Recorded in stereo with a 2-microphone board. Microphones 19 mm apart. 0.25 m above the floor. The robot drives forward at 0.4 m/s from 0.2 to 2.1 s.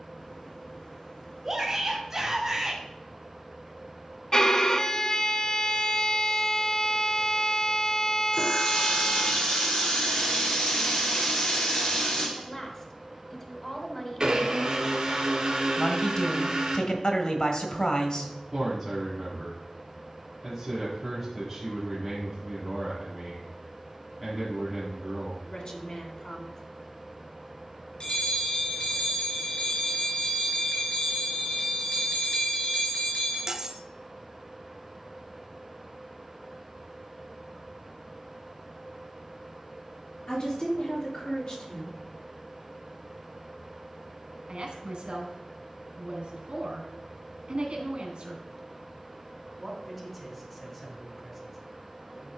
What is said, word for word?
What are you doing? At last, he threw all the money into Monkey Doom, taken utterly by surprise. Florence, I remember, had said at first that she would remain with Leonora and me, and Edward and the girl. The wretched man promised. I just didn't have the courage to. I ask myself, what is it for? And I get no answer. What pity 'tis, said Severine Presence,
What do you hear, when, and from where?
1.4 s a shout: 20° right (ahead or behind), 1.4 m
4.3 s a violin: 30° left (ahead or behind), 0.5 m
8.3 s a running tap: 70° left (ahead or behind), 3 m
12.4 s a woman speaking: 30° left (ahead or behind), 1.2 m
14.2 s a blender: 35° right (ahead or behind), 1.6 m
15.8 s a man speaking: 45° left (ahead or behind), 1.6 m
18.5 s a man speaking: 5° right (ahead or behind), 2.5 m
25.4 s a woman speaking: 50° left (ahead or behind), 2 m
28.0 s a bell: 65° left (ahead or behind), 3.5 m
33.5 s cutlery clinking: 25° right (ahead or behind), 0.5 m
40.3 s a woman speaking: 60° left (ahead or behind), 4.5 m
44.5 s a woman speaking: 50° right (ahead or behind), 3 m
49.6 s a man speaking: 10° left (ahead or behind), 2.5 m